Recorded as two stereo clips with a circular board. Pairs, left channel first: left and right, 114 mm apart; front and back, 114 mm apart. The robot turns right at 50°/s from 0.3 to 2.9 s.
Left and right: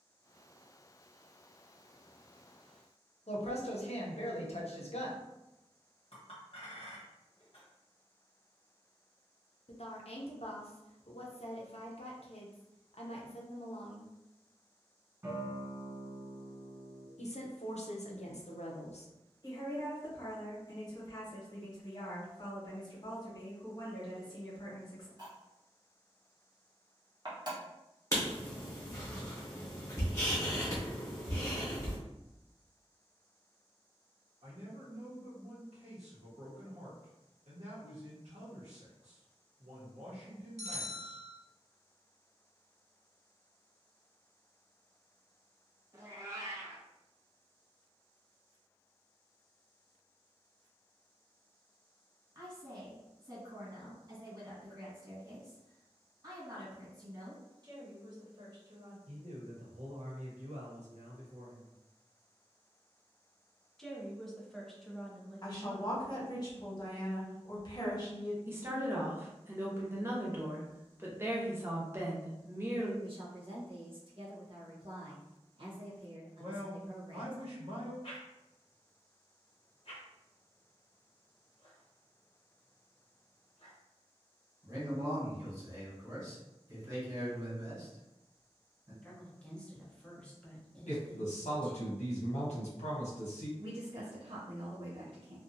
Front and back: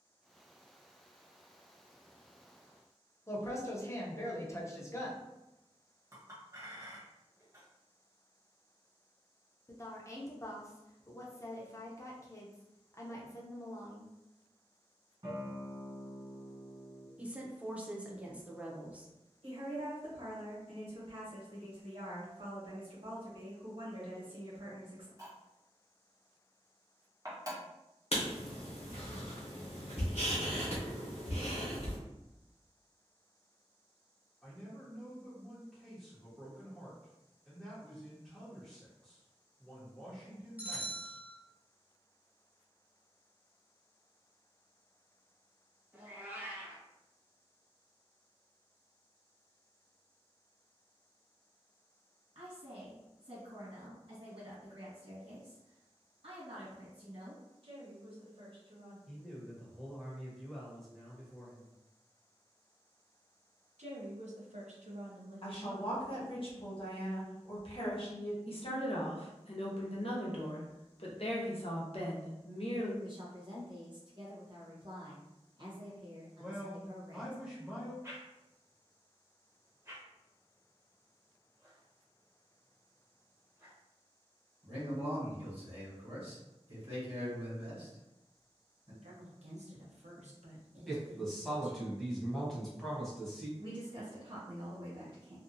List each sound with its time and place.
3.3 s a woman speaking: 65° left, 0.7 m
6.1 s a clink: 120° left, 0.9 m
9.7 s a woman speaking: 65° left, 0.6 m
15.2 s a guitar: 150° right, 1.8 m
17.2 s a woman speaking: 105° left, 0.6 m
19.4 s a woman speaking: 145° left, 1.3 m
25.2 s cutlery clinking: 130° right, 1.0 m
28.1 s writing: 25° left, 0.9 m
34.4 s a man speaking: 85° right, 0.9 m
40.6 s a bell: 105° right, 0.6 m
45.9 s a cat meowing: 120° right, 0.7 m
52.4 s a woman speaking: 150° right, 1.7 m
57.6 s a woman speaking: 140° right, 1.2 m
59.1 s a man speaking: 90° right, 0.9 m
63.8 s a woman speaking: 175° left, 0.7 m
65.4 s a woman speaking: 35° left, 1.1 m
68.5 s a woman speaking: 25° right, 0.7 m
73.0 s a woman speaking: 135° right, 1.0 m
76.4 s a man speaking: 95° right, 1.0 m
78.0 s a whoosh: 115° left, 0.8 m
84.6 s a man speaking: 145° right, 1.6 m
89.0 s a woman speaking: 170° left, 0.8 m
90.9 s a man speaking: 90° left, 0.8 m
93.6 s a woman speaking: 130° right, 0.6 m